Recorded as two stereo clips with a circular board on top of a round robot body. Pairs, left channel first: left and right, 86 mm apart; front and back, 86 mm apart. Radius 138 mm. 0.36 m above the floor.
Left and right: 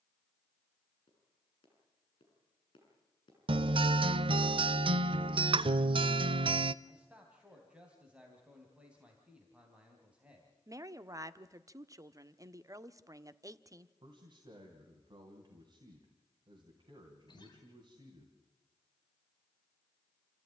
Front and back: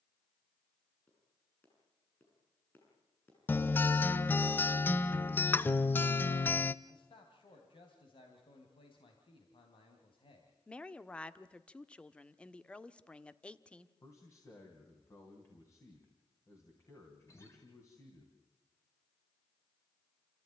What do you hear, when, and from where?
1.1 s a clap: 65° left, 8 m
3.5 s a guitar: 70° right, 0.5 m
6.8 s a man speaking: 10° right, 3.5 m
10.7 s a woman speaking: 70° right, 1.2 m
14.0 s a man speaking: 55° right, 3 m
17.3 s a guitar: 55° left, 3.5 m